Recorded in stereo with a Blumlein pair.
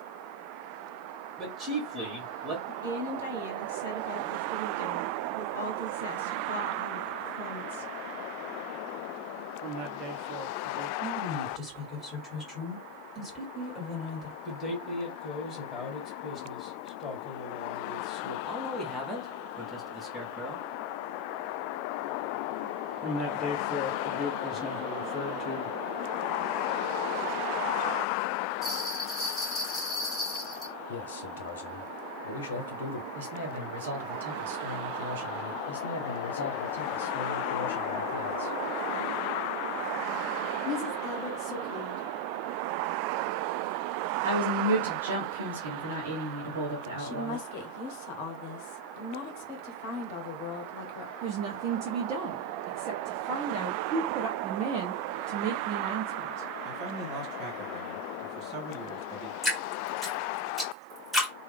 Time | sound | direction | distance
1.4 | a man speaking | 15° right | 1.5 m
2.8 | a woman speaking | 60° left | 1.0 m
9.6 | a man speaking | 40° right | 0.8 m
11.0 | a woman speaking | 5° left | 1.9 m
14.4 | a man speaking | 20° left | 1.9 m
18.5 | a man speaking | 10° right | 1.3 m
23.0 | a man speaking | straight ahead | 0.9 m
28.6 | a bell | 5° right | 1.6 m
30.9 | a man speaking | 65° left | 0.8 m
33.1 | a man speaking | 60° right | 0.9 m
35.7 | a man speaking | 65° left | 0.6 m
40.6 | a woman speaking | 20° left | 1.1 m
44.2 | a woman speaking | 65° right | 0.9 m
47.0 | a woman speaking | 45° left | 0.9 m
51.2 | a woman speaking | 35° right | 0.6 m
56.6 | a man speaking | 35° right | 1.6 m
59.4 | dripping | straight ahead | 1.9 m